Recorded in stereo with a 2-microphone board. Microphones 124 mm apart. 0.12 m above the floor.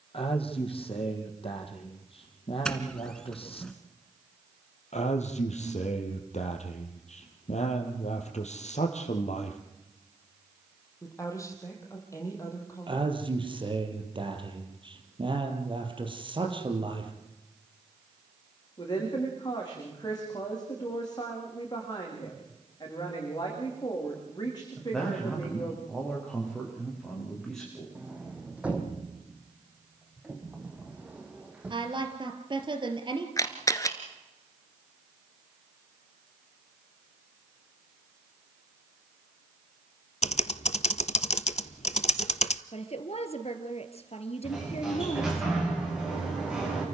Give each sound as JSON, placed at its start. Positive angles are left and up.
{"t": 0.1, "sound": "a man speaking", "side_deg": 50, "distance_m": 4.0}
{"t": 2.6, "sound": "a doorbell", "side_deg": 5, "distance_m": 1.6}
{"t": 4.9, "sound": "a man speaking", "side_deg": 65, "distance_m": 3.0}
{"t": 11.0, "sound": "a woman speaking", "side_deg": 25, "distance_m": 4.5}
{"t": 12.9, "sound": "a man speaking", "side_deg": -45, "distance_m": 4.0}
{"t": 18.8, "sound": "a woman speaking", "side_deg": 35, "distance_m": 9.5}
{"t": 24.8, "sound": "a man speaking", "side_deg": 5, "distance_m": 9.5}
{"t": 27.9, "sound": "a sliding door", "side_deg": -10, "distance_m": 3.0}
{"t": 31.7, "sound": "a woman speaking", "side_deg": -40, "distance_m": 3.0}
{"t": 33.4, "sound": "a camera shutter", "side_deg": 30, "distance_m": 1.4}
{"t": 40.2, "sound": "typing on a keyboard", "side_deg": 75, "distance_m": 0.6}
{"t": 42.7, "sound": "a woman speaking", "side_deg": 60, "distance_m": 2.5}
{"t": 44.4, "sound": "a sliding door", "side_deg": -5, "distance_m": 9.5}